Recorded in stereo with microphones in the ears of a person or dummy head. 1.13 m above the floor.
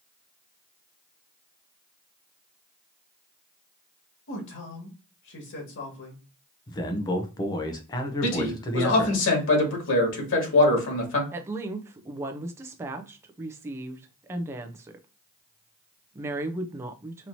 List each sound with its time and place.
4.3 s a man speaking: 60° left (ahead or behind), 2.0 m
6.7 s a man speaking: 20° left (ahead or behind), 0.7 m
8.2 s a man speaking: 60° left (ahead or behind), 2 m
11.3 s a woman speaking: 10° right (ahead or behind), 0.5 m